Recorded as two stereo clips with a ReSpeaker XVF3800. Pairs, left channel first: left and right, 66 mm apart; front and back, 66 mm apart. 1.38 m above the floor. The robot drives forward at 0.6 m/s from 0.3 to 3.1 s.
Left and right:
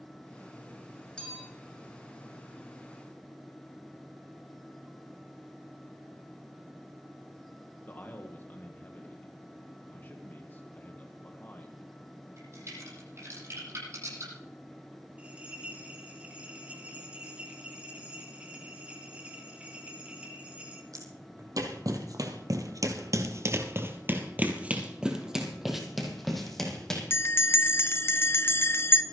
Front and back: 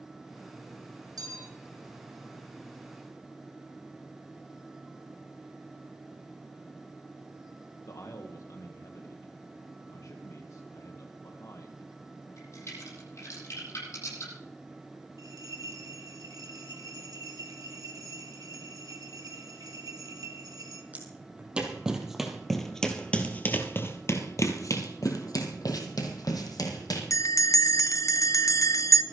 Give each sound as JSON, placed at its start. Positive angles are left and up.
{"t": 1.2, "sound": "a bell", "azimuth_deg": 165, "distance_m": 7.0}
{"t": 7.8, "sound": "a man speaking", "azimuth_deg": 30, "distance_m": 1.6}
{"t": 12.4, "sound": "a crack", "azimuth_deg": -45, "distance_m": 10.0}
{"t": 15.2, "sound": "a bell", "azimuth_deg": -160, "distance_m": 2.5}
{"t": 20.9, "sound": "footsteps", "azimuth_deg": -115, "distance_m": 3.5}
{"t": 27.1, "sound": "a bell", "azimuth_deg": 35, "distance_m": 0.8}